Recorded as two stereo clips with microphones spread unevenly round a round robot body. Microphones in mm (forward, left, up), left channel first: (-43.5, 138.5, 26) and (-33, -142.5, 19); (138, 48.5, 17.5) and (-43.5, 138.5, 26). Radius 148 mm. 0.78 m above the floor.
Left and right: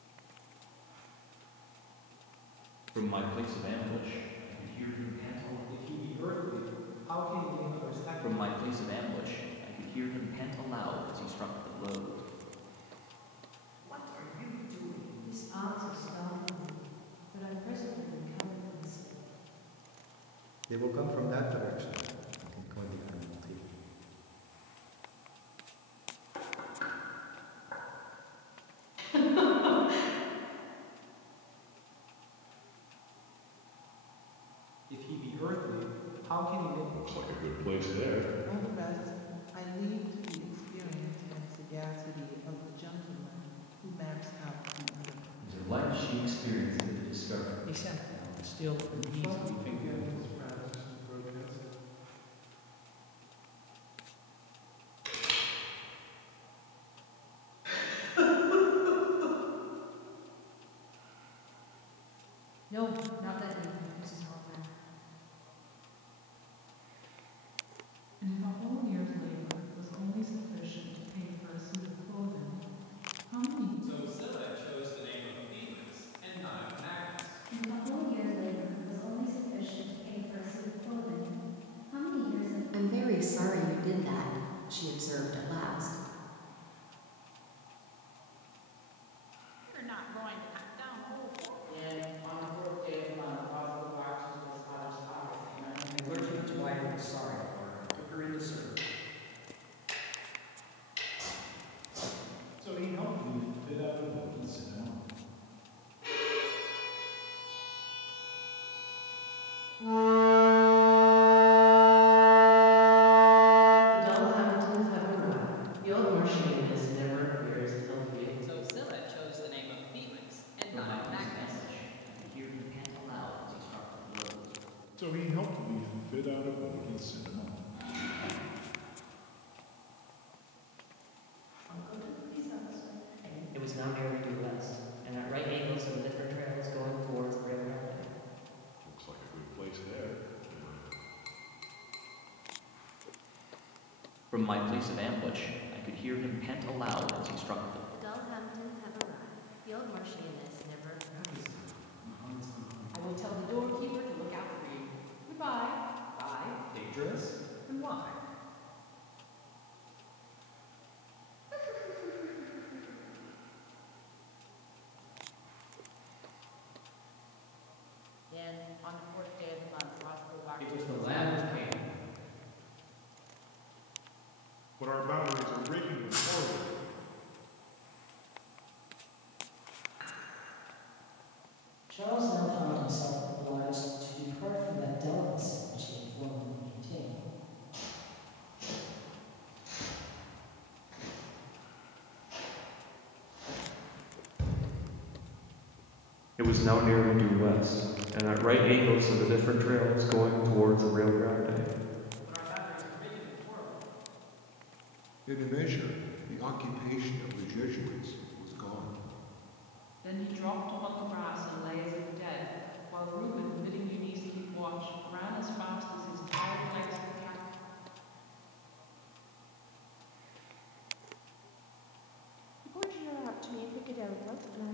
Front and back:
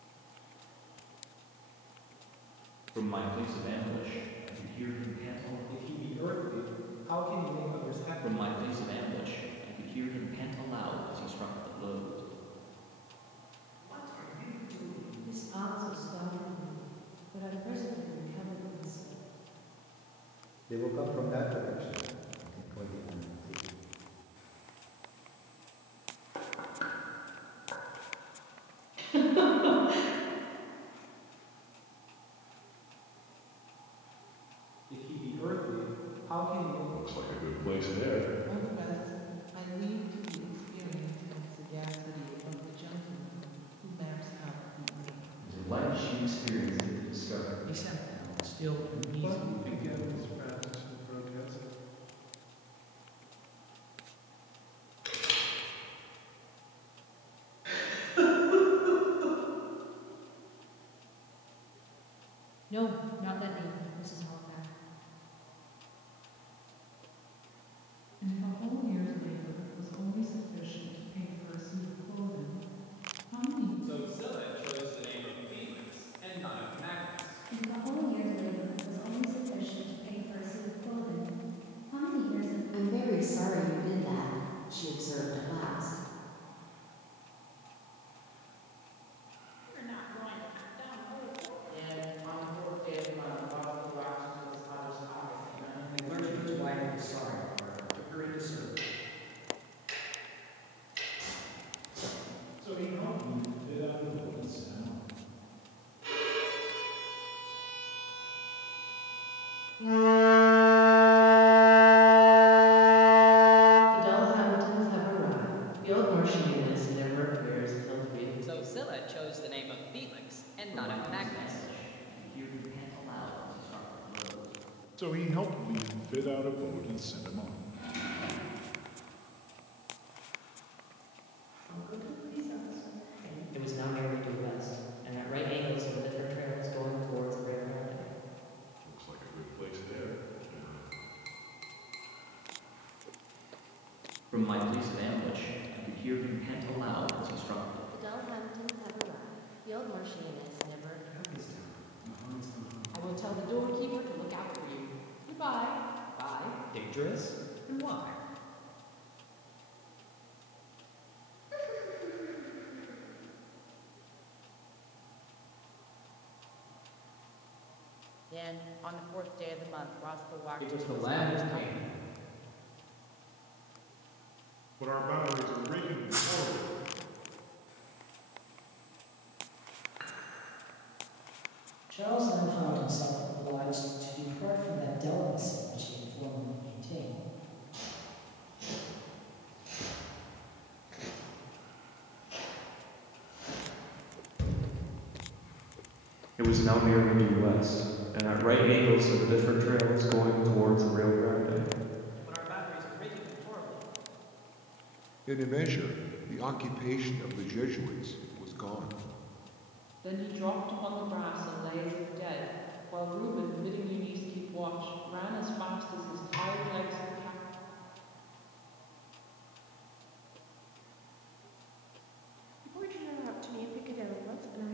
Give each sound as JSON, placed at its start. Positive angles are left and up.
{"t": 3.0, "sound": "a man speaking", "azimuth_deg": -110, "distance_m": 0.6}
{"t": 5.7, "sound": "a man speaking", "azimuth_deg": 15, "distance_m": 1.3}
{"t": 8.2, "sound": "a man speaking", "azimuth_deg": 165, "distance_m": 0.8}
{"t": 13.8, "sound": "a man speaking", "azimuth_deg": -170, "distance_m": 1.7}
{"t": 15.2, "sound": "a woman speaking", "azimuth_deg": 100, "distance_m": 1.4}
{"t": 20.7, "sound": "a man speaking", "azimuth_deg": -105, "distance_m": 0.6}
{"t": 26.4, "sound": "knocking", "azimuth_deg": 30, "distance_m": 1.0}
{"t": 29.0, "sound": "a giggle", "azimuth_deg": 100, "distance_m": 1.5}
{"t": 34.9, "sound": "a man speaking", "azimuth_deg": -120, "distance_m": 0.8}
{"t": 36.9, "sound": "a man speaking", "azimuth_deg": -55, "distance_m": 0.5}
{"t": 38.5, "sound": "a woman speaking", "azimuth_deg": 160, "distance_m": 0.8}
{"t": 45.4, "sound": "a man speaking", "azimuth_deg": -145, "distance_m": 1.2}
{"t": 47.7, "sound": "a man speaking", "azimuth_deg": 155, "distance_m": 0.8}
{"t": 49.2, "sound": "a man speaking", "azimuth_deg": 5, "distance_m": 1.1}
{"t": 55.0, "sound": "crushing", "azimuth_deg": -40, "distance_m": 1.0}
{"t": 57.6, "sound": "a giggle", "azimuth_deg": 130, "distance_m": 1.9}
{"t": 62.7, "sound": "a woman speaking", "azimuth_deg": 15, "distance_m": 0.7}
{"t": 68.2, "sound": "a woman speaking", "azimuth_deg": -60, "distance_m": 1.1}
{"t": 73.8, "sound": "a man speaking", "azimuth_deg": 55, "distance_m": 2.0}
{"t": 77.5, "sound": "a woman speaking", "azimuth_deg": 30, "distance_m": 1.6}
{"t": 82.7, "sound": "a woman speaking", "azimuth_deg": -90, "distance_m": 0.7}
{"t": 89.7, "sound": "a woman speaking", "azimuth_deg": -80, "distance_m": 0.6}
{"t": 91.7, "sound": "a woman speaking", "azimuth_deg": 160, "distance_m": 2.0}
{"t": 95.9, "sound": "a man speaking", "azimuth_deg": 145, "distance_m": 1.6}
{"t": 98.8, "sound": "ticking", "azimuth_deg": 160, "distance_m": 1.6}
{"t": 101.2, "sound": "footsteps", "azimuth_deg": -165, "distance_m": 1.3}
{"t": 102.6, "sound": "a man speaking", "azimuth_deg": -175, "distance_m": 2.5}
{"t": 106.0, "sound": "a violin", "azimuth_deg": 145, "distance_m": 0.6}
{"t": 109.8, "sound": "a flute", "azimuth_deg": 20, "distance_m": 0.6}
{"t": 113.9, "sound": "a woman speaking", "azimuth_deg": 25, "distance_m": 1.6}
{"t": 118.4, "sound": "a man speaking", "azimuth_deg": 60, "distance_m": 0.9}
{"t": 120.7, "sound": "a man speaking", "azimuth_deg": -95, "distance_m": 1.2}
{"t": 125.0, "sound": "a man speaking", "azimuth_deg": 55, "distance_m": 0.6}
{"t": 127.7, "sound": "a drawer", "azimuth_deg": 20, "distance_m": 1.4}
{"t": 131.7, "sound": "a woman speaking", "azimuth_deg": 115, "distance_m": 2.0}
{"t": 133.5, "sound": "a man speaking", "azimuth_deg": -45, "distance_m": 0.9}
{"t": 138.8, "sound": "a man speaking", "azimuth_deg": 165, "distance_m": 0.9}
{"t": 140.9, "sound": "tapping", "azimuth_deg": 125, "distance_m": 0.7}
{"t": 144.3, "sound": "a man speaking", "azimuth_deg": -175, "distance_m": 0.9}
{"t": 147.9, "sound": "a woman speaking", "azimuth_deg": 90, "distance_m": 0.8}
{"t": 151.1, "sound": "a man speaking", "azimuth_deg": -40, "distance_m": 1.3}
{"t": 152.9, "sound": "a woman speaking", "azimuth_deg": 20, "distance_m": 0.9}
{"t": 156.7, "sound": "a man speaking", "azimuth_deg": 10, "distance_m": 0.5}
{"t": 161.5, "sound": "laughter", "azimuth_deg": 0, "distance_m": 1.7}
{"t": 168.3, "sound": "a woman speaking", "azimuth_deg": 60, "distance_m": 0.7}
{"t": 170.6, "sound": "a man speaking", "azimuth_deg": 40, "distance_m": 1.3}
{"t": 174.8, "sound": "a man speaking", "azimuth_deg": 135, "distance_m": 0.7}
{"t": 176.1, "sound": "writing", "azimuth_deg": 75, "distance_m": 1.1}
{"t": 180.0, "sound": "dishes clattering", "azimuth_deg": 65, "distance_m": 1.6}
{"t": 181.9, "sound": "a man speaking", "azimuth_deg": 25, "distance_m": 1.7}
{"t": 187.7, "sound": "footsteps", "azimuth_deg": 155, "distance_m": 1.7}
{"t": 194.4, "sound": "a thud", "azimuth_deg": 0, "distance_m": 0.8}
{"t": 196.4, "sound": "a man speaking", "azimuth_deg": -150, "distance_m": 0.7}
{"t": 202.3, "sound": "a man speaking", "azimuth_deg": 60, "distance_m": 1.2}
{"t": 205.3, "sound": "a man speaking", "azimuth_deg": 60, "distance_m": 0.7}
{"t": 210.0, "sound": "a woman speaking", "azimuth_deg": 85, "distance_m": 1.3}
{"t": 216.3, "sound": "a snare drum", "azimuth_deg": -55, "distance_m": 0.6}
{"t": 222.7, "sound": "a woman speaking", "azimuth_deg": 165, "distance_m": 0.6}